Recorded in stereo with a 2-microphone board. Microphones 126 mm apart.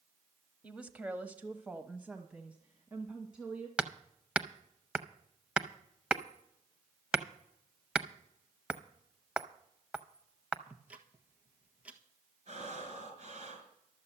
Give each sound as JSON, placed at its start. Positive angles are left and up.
{"t": 0.6, "sound": "a woman speaking", "side_deg": -10, "distance_m": 1.1}
{"t": 3.8, "sound": "hammering", "side_deg": -10, "distance_m": 0.6}
{"t": 10.7, "sound": "ticking", "side_deg": -10, "distance_m": 1.3}
{"t": 12.5, "sound": "breathing", "side_deg": -55, "distance_m": 4.0}